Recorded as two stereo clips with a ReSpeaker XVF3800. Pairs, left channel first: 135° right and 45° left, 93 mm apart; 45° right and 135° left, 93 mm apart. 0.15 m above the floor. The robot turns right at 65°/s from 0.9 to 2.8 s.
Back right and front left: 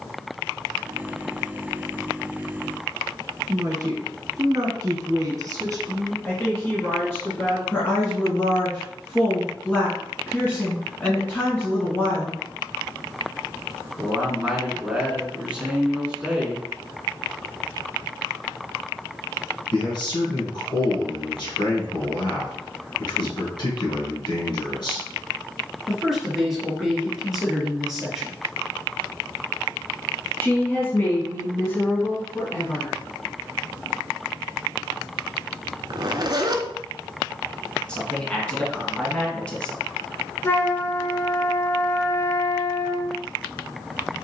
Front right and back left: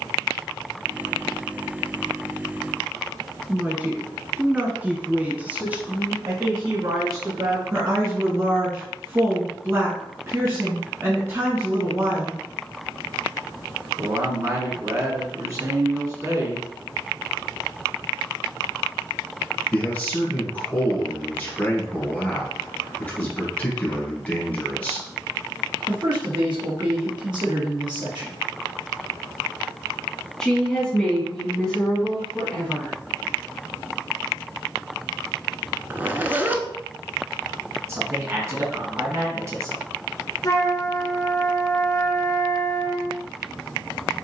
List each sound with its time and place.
3.5 s a woman speaking: 70° left, 1.6 m
6.2 s a woman speaking: 170° left, 1.9 m
7.7 s a woman speaking: 170° left, 1.6 m
14.0 s a man speaking: 115° left, 1.7 m
19.7 s a man speaking: 115° right, 2 m
25.9 s a man speaking: 135° left, 2 m
30.4 s a woman speaking: 115° right, 1.4 m
35.9 s a zipper: 70° left, 0.5 m
37.9 s a man speaking: 155° left, 1.5 m
40.4 s a flute: 85° right, 1.1 m